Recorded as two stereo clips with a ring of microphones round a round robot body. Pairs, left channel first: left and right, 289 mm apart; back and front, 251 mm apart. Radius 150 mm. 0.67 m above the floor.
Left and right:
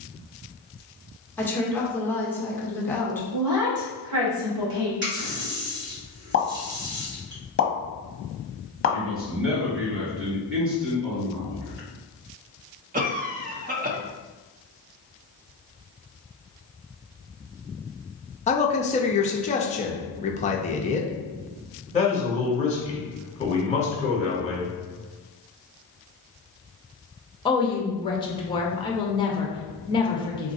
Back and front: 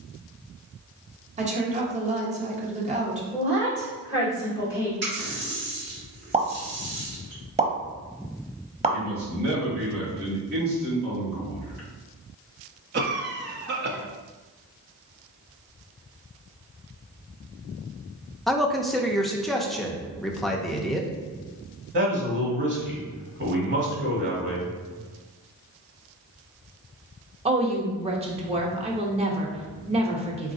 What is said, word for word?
I turned off the light so I could look out. What? Cried simple Kate. He must never be left an instant unguarded. I will consider your suggestion, replied the idiot. That is a little risky, but we must go that way. Oh, you wretched dwarf, I will never, never forgive you.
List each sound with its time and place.
1.4 s a woman speaking: 15° left, 0.9 m
3.3 s a woman speaking: 85° right, 1.7 m
5.0 s a running tap: 40° right, 1.5 m
6.3 s a pop: 55° left, 0.9 m
8.9 s a man speaking: 50° right, 1.8 m
12.9 s a cough: 35° right, 0.8 m
18.5 s a man speaking: 90° left, 0.5 m
21.9 s a man speaking: 30° left, 1.7 m
27.4 s a woman speaking: 35° left, 0.8 m